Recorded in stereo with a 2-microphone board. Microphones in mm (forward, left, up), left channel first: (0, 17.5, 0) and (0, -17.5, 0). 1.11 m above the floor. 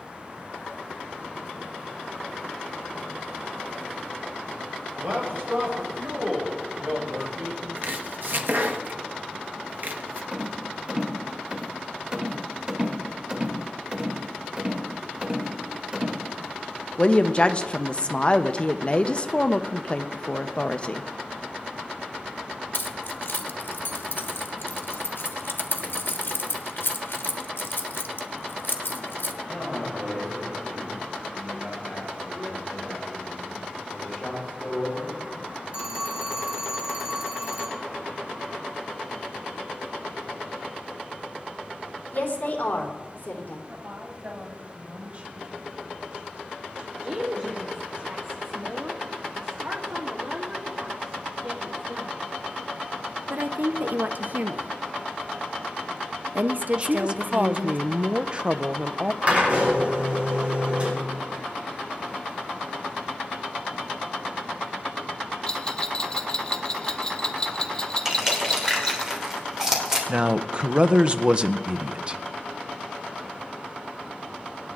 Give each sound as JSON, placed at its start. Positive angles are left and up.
{"t": 4.9, "sound": "a man speaking", "side_deg": -65, "distance_m": 5.5}
{"t": 7.8, "sound": "chopping", "side_deg": -55, "distance_m": 1.2}
{"t": 10.3, "sound": "a rattle", "side_deg": -30, "distance_m": 1.5}
{"t": 17.0, "sound": "a woman speaking", "side_deg": 30, "distance_m": 0.6}
{"t": 22.7, "sound": "keys jangling", "side_deg": 75, "distance_m": 1.3}
{"t": 29.4, "sound": "a man speaking", "side_deg": 5, "distance_m": 8.0}
{"t": 35.7, "sound": "a phone ringing", "side_deg": -35, "distance_m": 1.4}
{"t": 42.1, "sound": "a woman speaking", "side_deg": 50, "distance_m": 3.0}
{"t": 43.7, "sound": "a woman speaking", "side_deg": -60, "distance_m": 6.0}
{"t": 47.0, "sound": "a woman speaking", "side_deg": -45, "distance_m": 1.4}
{"t": 53.3, "sound": "a woman speaking", "side_deg": -55, "distance_m": 0.8}
{"t": 56.8, "sound": "a woman speaking", "side_deg": -25, "distance_m": 0.6}
{"t": 59.2, "sound": "a drill", "side_deg": -35, "distance_m": 5.0}
{"t": 65.5, "sound": "a bell", "side_deg": 20, "distance_m": 0.9}
{"t": 68.0, "sound": "crushing", "side_deg": -15, "distance_m": 3.0}
{"t": 70.1, "sound": "a man speaking", "side_deg": -25, "distance_m": 0.5}